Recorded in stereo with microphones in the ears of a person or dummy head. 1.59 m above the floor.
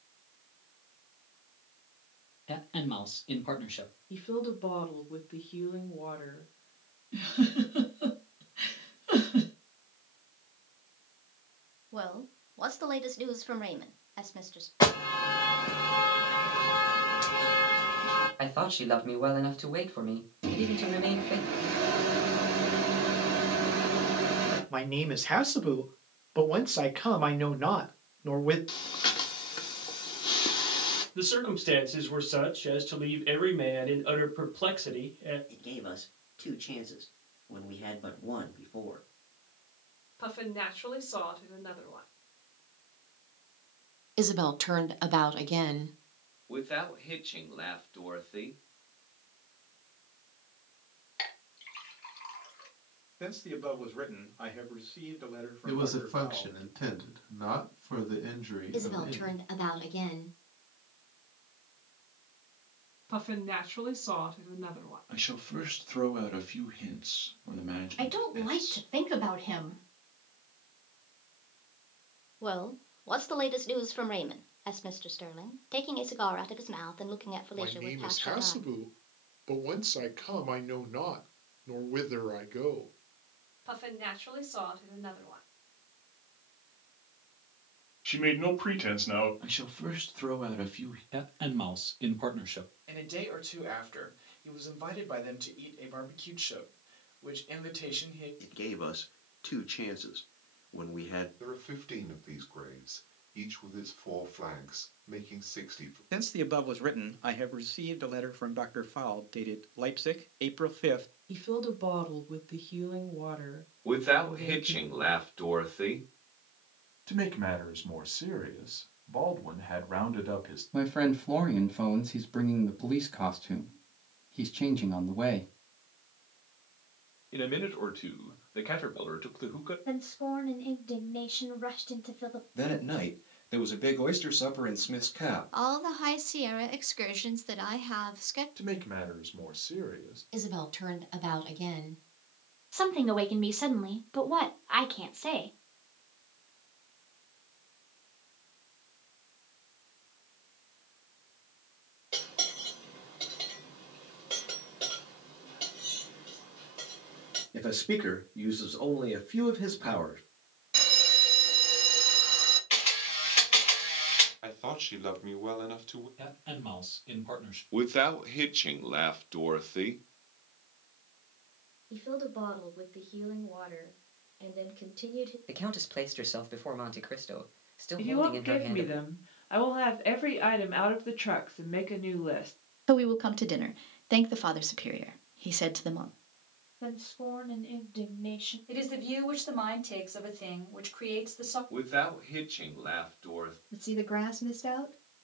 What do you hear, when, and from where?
2.5 s a man speaking: 35° left (ahead or behind), 0.5 m
4.1 s a woman speaking: 45° left (ahead or behind), 0.6 m
7.1 s a giggle: 40° right (ahead or behind), 1.5 m
11.9 s a woman speaking: 65° right (ahead or behind), 0.6 m
14.8 s an alarm: 20° left (ahead or behind), 0.5 m
18.4 s a man speaking: 35° right (ahead or behind), 1.3 m
20.4 s a microwave: 60° right (ahead or behind), 0.9 m
24.7 s a man speaking: 5° right (ahead or behind), 0.7 m
28.7 s breathing: 25° left (ahead or behind), 0.5 m
31.1 s a man speaking: 30° right (ahead or behind), 1.3 m
35.5 s a man speaking: 45° left (ahead or behind), 1.1 m
40.2 s a woman speaking: 25° left (ahead or behind), 1.2 m
44.2 s a woman speaking: 85° right, 0.5 m
46.5 s a man speaking: 5° left (ahead or behind), 0.9 m
51.2 s a clink: 55° left (ahead or behind), 1.0 m
53.2 s a man speaking: 5° right (ahead or behind), 1.0 m
55.6 s a man speaking: 35° right (ahead or behind), 1.4 m
58.7 s a woman speaking: 65° left (ahead or behind), 0.7 m
63.1 s a woman speaking: 35° right (ahead or behind), 1.6 m
65.1 s a man speaking: 50° right (ahead or behind), 1.1 m
68.0 s a woman speaking: 35° right (ahead or behind), 1.5 m
72.4 s a woman speaking: 10° left (ahead or behind), 0.6 m
77.6 s a man speaking: 55° right (ahead or behind), 0.8 m
83.7 s a woman speaking: 25° right (ahead or behind), 1.3 m
88.0 s a man speaking: 10° left (ahead or behind), 1.2 m
89.4 s a man speaking: 10° right (ahead or behind), 0.9 m
91.1 s a man speaking: 20° right (ahead or behind), 0.5 m
92.9 s a man speaking: 20° right (ahead or behind), 1.2 m
98.4 s a man speaking: 75° left (ahead or behind), 0.5 m
101.4 s a man speaking: 40° right (ahead or behind), 1.3 m
106.1 s a man speaking: 80° right, 0.5 m
111.3 s a woman speaking: 65° right (ahead or behind), 1.1 m
113.8 s a man speaking: 5° right (ahead or behind), 1.0 m
117.1 s a man speaking: 75° right (ahead or behind), 1.0 m
120.7 s a man speaking: 5° right (ahead or behind), 0.7 m
127.3 s a man speaking: 25° left (ahead or behind), 0.6 m
129.8 s a woman speaking: 50° left (ahead or behind), 1.0 m
132.6 s a man speaking: 15° left (ahead or behind), 0.7 m
135.5 s a woman speaking: 70° right (ahead or behind), 0.5 m
138.6 s a man speaking: 50° right (ahead or behind), 0.8 m
140.3 s a woman speaking: 50° right (ahead or behind), 1.1 m
142.7 s a woman speaking: 5° right (ahead or behind), 0.6 m
152.1 s cutlery clinking: 30° right (ahead or behind), 1.4 m
157.5 s a man speaking: 15° right (ahead or behind), 0.9 m
160.7 s a bell: 70° right (ahead or behind), 0.6 m
162.7 s a camera shutter: 35° left (ahead or behind), 0.9 m
164.4 s a man speaking: 45° right (ahead or behind), 0.9 m
166.2 s a man speaking: 30° right (ahead or behind), 1.3 m
167.7 s a man speaking: 45° right (ahead or behind), 0.5 m
171.9 s a woman speaking: 55° right (ahead or behind), 1.0 m
175.5 s a man speaking: 15° right (ahead or behind), 0.7 m
178.0 s a woman speaking: 45° left (ahead or behind), 0.6 m
182.9 s a woman speaking: 75° right (ahead or behind), 0.6 m
186.8 s a woman speaking: 30° left (ahead or behind), 0.6 m
188.7 s a woman speaking: 20° right (ahead or behind), 1.3 m
191.7 s a man speaking: 45° right (ahead or behind), 1.2 m
193.7 s a woman speaking: 25° left (ahead or behind), 0.6 m